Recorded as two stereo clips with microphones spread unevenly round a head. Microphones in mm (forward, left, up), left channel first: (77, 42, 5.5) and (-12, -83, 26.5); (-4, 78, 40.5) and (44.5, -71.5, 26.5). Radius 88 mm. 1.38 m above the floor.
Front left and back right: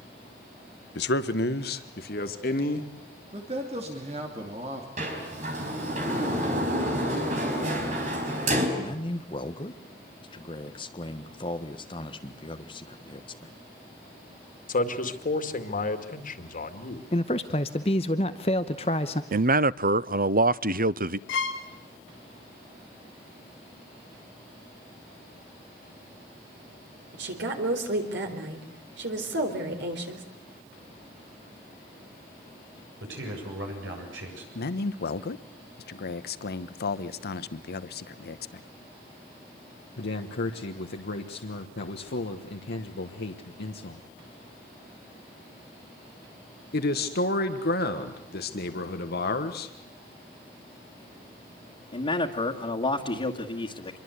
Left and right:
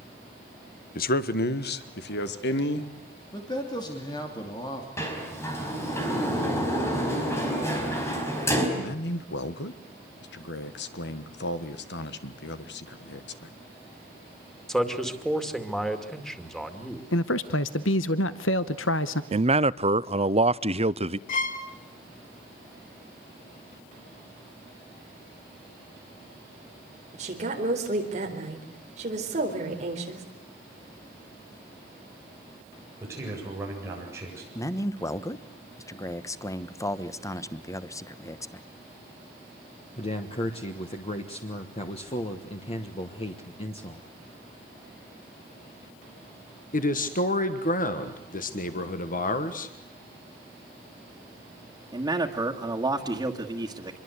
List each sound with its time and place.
0.9 s a man speaking: 75° left, 0.9 m; by 2.9 s 95° left, 2 m
3.3 s a man speaking: 175° left, 3 m
5.0 s a sliding door: 175° right, 4.5 m
8.8 s a man speaking: 115° left, 1.5 m
14.7 s a man speaking: 20° left, 2.5 m
17.1 s a man speaking: 115° left, 0.8 m
19.3 s a man speaking: 110° right, 0.5 m
21.3 s a violin: 70° left, 1.9 m
27.1 s a woman speaking: 125° right, 4 m
33.0 s a man speaking: 145° right, 8.5 m
34.5 s a man speaking: 35° left, 1.1 m
40.0 s a man speaking: 55° left, 1.4 m
46.7 s a man speaking: 70° left, 1.6 m
51.9 s a man speaking: straight ahead, 1.8 m